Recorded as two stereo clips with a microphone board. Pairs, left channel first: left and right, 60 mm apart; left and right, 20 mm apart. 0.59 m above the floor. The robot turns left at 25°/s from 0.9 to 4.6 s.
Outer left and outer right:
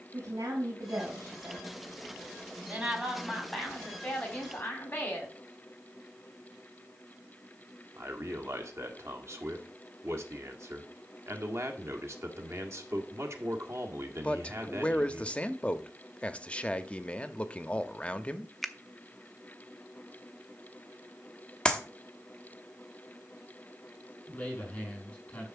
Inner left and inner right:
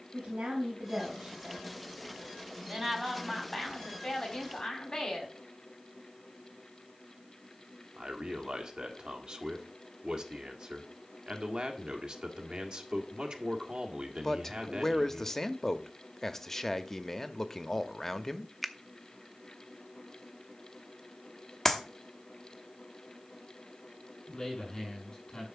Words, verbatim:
You can now knead the dough. Then I lost my balance and fell against the iron bed. I realized that Tom Swift was the answer, and the lad noticed that the man spoke much more calmly than but he had that where evening. Is the sand boat? Asked the Shaggy Man, looking all around him. Lay the hands touch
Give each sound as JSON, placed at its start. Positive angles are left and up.
{"t": 0.1, "sound": "a woman speaking", "side_deg": -70, "distance_m": 3.5}
{"t": 2.7, "sound": "a woman speaking", "azimuth_deg": -165, "distance_m": 3.5}
{"t": 8.0, "sound": "a man speaking", "side_deg": -50, "distance_m": 1.7}
{"t": 14.2, "sound": "a man speaking", "side_deg": 20, "distance_m": 0.7}
{"t": 18.6, "sound": "a finger snap", "side_deg": 5, "distance_m": 0.7}
{"t": 21.6, "sound": "a clap", "side_deg": 15, "distance_m": 1.1}
{"t": 24.3, "sound": "a man speaking", "side_deg": 25, "distance_m": 5.5}